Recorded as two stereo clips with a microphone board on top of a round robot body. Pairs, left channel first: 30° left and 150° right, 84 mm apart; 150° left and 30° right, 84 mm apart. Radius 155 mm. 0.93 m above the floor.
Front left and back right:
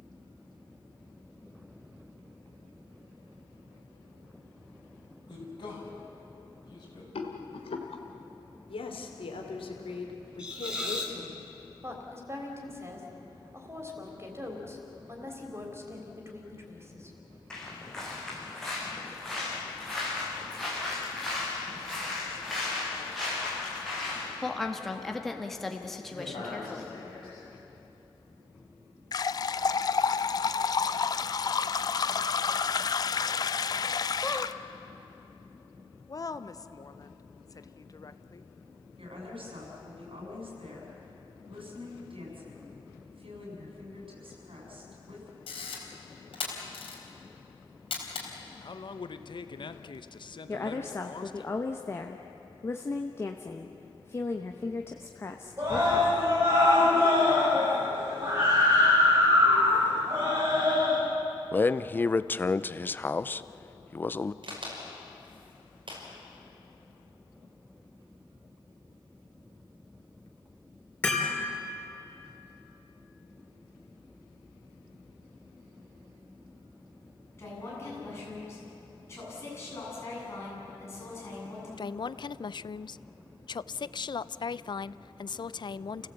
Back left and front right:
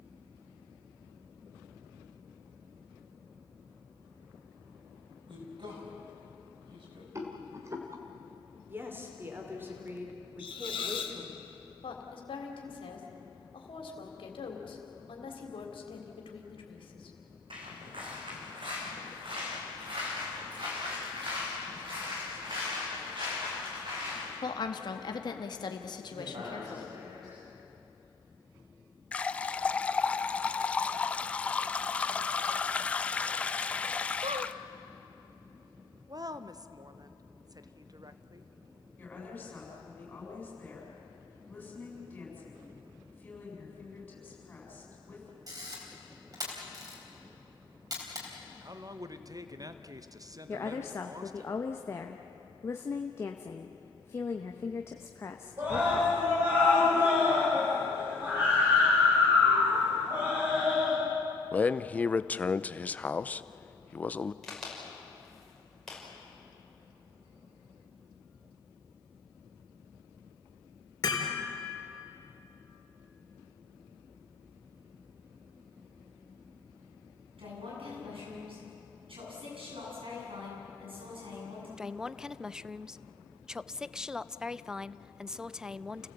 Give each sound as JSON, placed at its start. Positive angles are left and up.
{"t": 5.3, "sound": "a man speaking", "azimuth_deg": -10, "distance_m": 8.5}
{"t": 7.2, "sound": "a rattle", "azimuth_deg": 25, "distance_m": 1.5}
{"t": 8.7, "sound": "a woman speaking", "azimuth_deg": 35, "distance_m": 3.0}
{"t": 10.4, "sound": "a hiss", "azimuth_deg": 130, "distance_m": 2.0}
{"t": 11.8, "sound": "a woman speaking", "azimuth_deg": 150, "distance_m": 3.5}
{"t": 17.5, "sound": "footsteps", "azimuth_deg": -55, "distance_m": 4.0}
{"t": 24.4, "sound": "a woman speaking", "azimuth_deg": 115, "distance_m": 1.7}
{"t": 26.1, "sound": "a man speaking", "azimuth_deg": -15, "distance_m": 8.0}
{"t": 29.1, "sound": "a running tap", "azimuth_deg": 75, "distance_m": 0.5}
{"t": 34.2, "sound": "a squeak", "azimuth_deg": -35, "distance_m": 0.9}
{"t": 36.1, "sound": "a woman speaking", "azimuth_deg": -5, "distance_m": 1.1}
{"t": 39.0, "sound": "a woman speaking", "azimuth_deg": -140, "distance_m": 7.0}
{"t": 45.5, "sound": "a camera shutter", "azimuth_deg": 15, "distance_m": 4.0}
{"t": 48.6, "sound": "a man speaking", "azimuth_deg": 10, "distance_m": 1.1}
{"t": 50.5, "sound": "a woman speaking", "azimuth_deg": 90, "distance_m": 1.0}
{"t": 55.6, "sound": "a scream", "azimuth_deg": -90, "distance_m": 7.5}
{"t": 61.5, "sound": "a man speaking", "azimuth_deg": 85, "distance_m": 0.8}
{"t": 64.4, "sound": "a crack", "azimuth_deg": -125, "distance_m": 5.5}
{"t": 71.0, "sound": "hammering", "azimuth_deg": 105, "distance_m": 4.5}
{"t": 77.4, "sound": "a woman speaking", "azimuth_deg": -30, "distance_m": 8.5}
{"t": 81.8, "sound": "a woman speaking", "azimuth_deg": 50, "distance_m": 0.6}